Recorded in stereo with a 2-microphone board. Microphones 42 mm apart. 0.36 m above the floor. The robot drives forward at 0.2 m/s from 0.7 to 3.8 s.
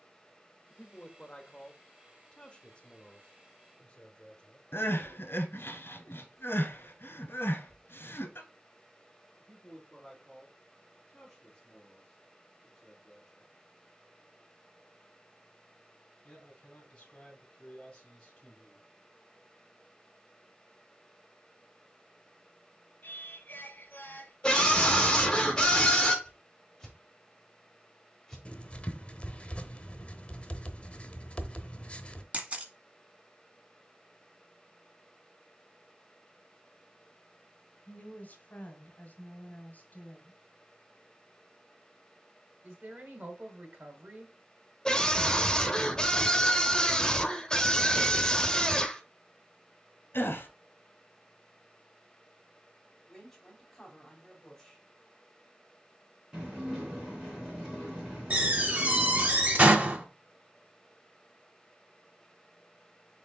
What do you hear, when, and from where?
0.7 s a man speaking: 30° left (ahead or behind), 0.9 m; by 4.6 s 25° left (ahead or behind), 1.0 m
4.7 s crying: 75° left (ahead or behind), 0.9 m
9.4 s a man speaking: 10° left (ahead or behind), 2.5 m
16.2 s a man speaking: 20° left (ahead or behind), 3 m
23.0 s singing: 50° left (ahead or behind), 1.4 m
24.4 s a scream: 15° left (ahead or behind), 1.8 m
26.2 s a whoosh: 5° left (ahead or behind), 1.4 m
28.4 s writing: 30° left (ahead or behind), 0.6 m
32.3 s a camera shutter: 35° right (ahead or behind), 0.9 m
37.9 s a woman speaking: 40° left (ahead or behind), 1.5 m
42.6 s a woman speaking: 60° right (ahead or behind), 1.4 m
44.9 s a scream: 15° left (ahead or behind), 0.8 m
50.1 s a gasp: 75° left (ahead or behind), 0.9 m
53.1 s a woman speaking: 5° left (ahead or behind), 1.8 m
56.3 s dishes clattering: 20° right (ahead or behind), 3 m
58.3 s a door slam: 40° right (ahead or behind), 1.0 m